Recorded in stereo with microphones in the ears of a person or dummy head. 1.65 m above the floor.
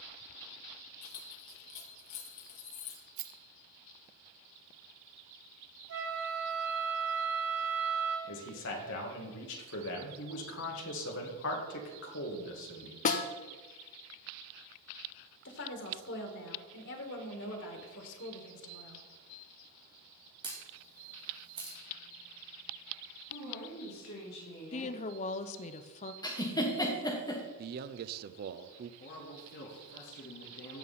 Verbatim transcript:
As he sat down and reached for them, he was conscious of an arctic coldness in the air. The fun is all spoiled now, and everyone will know about it before school begins tomorrow. Who are you, strange maiden? He and her Wallace made a fun. The youngest of all, who horrible filth festered in the damn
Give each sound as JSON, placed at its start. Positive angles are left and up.
{"t": 1.0, "sound": "keys jangling", "side_deg": 45, "distance_m": 1.2}
{"t": 3.2, "sound": "a rattle", "side_deg": -40, "distance_m": 1.0}
{"t": 5.9, "sound": "a flute", "side_deg": -70, "distance_m": 4.5}
{"t": 8.3, "sound": "a man speaking", "side_deg": 65, "distance_m": 2.0}
{"t": 13.1, "sound": "a snare drum", "side_deg": 35, "distance_m": 0.6}
{"t": 15.4, "sound": "a woman speaking", "side_deg": 65, "distance_m": 2.0}
{"t": 20.4, "sound": "a camera shutter", "side_deg": -20, "distance_m": 1.8}
{"t": 23.3, "sound": "a woman speaking", "side_deg": 75, "distance_m": 3.0}
{"t": 24.7, "sound": "a woman speaking", "side_deg": 35, "distance_m": 0.6}
{"t": 26.2, "sound": "a giggle", "side_deg": 15, "distance_m": 1.4}
{"t": 27.6, "sound": "a man speaking", "side_deg": -45, "distance_m": 0.6}
{"t": 29.0, "sound": "a man speaking", "side_deg": 50, "distance_m": 1.9}